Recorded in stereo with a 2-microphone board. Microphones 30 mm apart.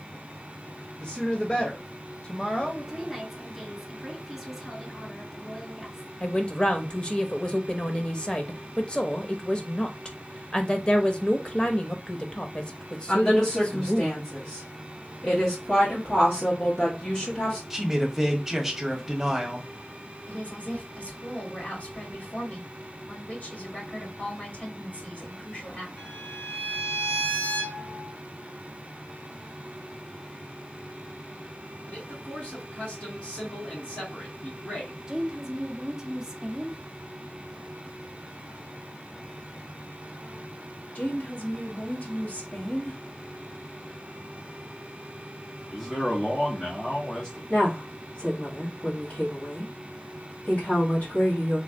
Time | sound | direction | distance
1.0 | a woman speaking | 30° left (ahead or behind) | 1.0 m
2.8 | a woman speaking | 5° left (ahead or behind) | 2.5 m
6.2 | a woman speaking | 30° left (ahead or behind) | 0.8 m
13.1 | a woman speaking | 30° left (ahead or behind) | 1.6 m
17.7 | a man speaking | 5° right (ahead or behind) | 1.3 m
20.3 | a woman speaking | 65° left (ahead or behind) | 2.5 m
26.0 | a violin | 60° left (ahead or behind) | 1.3 m
31.9 | a man speaking | 60° left (ahead or behind) | 2.5 m
35.1 | a woman speaking | 15° right (ahead or behind) | 0.5 m
41.0 | a woman speaking | 65° left (ahead or behind) | 1.5 m
45.7 | a man speaking | 25° left (ahead or behind) | 1.1 m
47.5 | a woman speaking | 60° left (ahead or behind) | 1.9 m